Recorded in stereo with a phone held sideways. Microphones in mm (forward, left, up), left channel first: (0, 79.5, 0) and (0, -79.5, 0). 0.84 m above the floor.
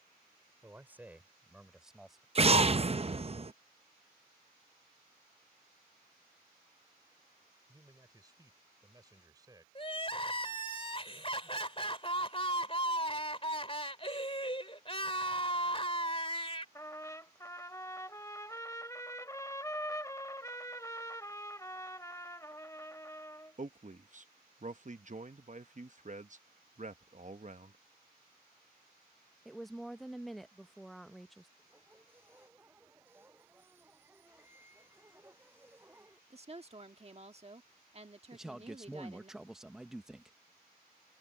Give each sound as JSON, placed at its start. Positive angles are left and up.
{"t": 0.6, "sound": "a man speaking", "side_deg": -15}
{"t": 2.4, "sound": "an explosion", "side_deg": -40}
{"t": 7.7, "sound": "a man speaking", "side_deg": -25}
{"t": 9.8, "sound": "crying", "side_deg": 35}
{"t": 16.8, "sound": "a trumpet", "side_deg": 20}
{"t": 23.6, "sound": "a man speaking", "side_deg": -50}
{"t": 29.4, "sound": "a woman speaking", "side_deg": 0}
{"t": 31.6, "sound": "a squeak", "side_deg": -15}
{"t": 36.3, "sound": "a woman speaking", "side_deg": -40}
{"t": 38.3, "sound": "a man speaking", "side_deg": -5}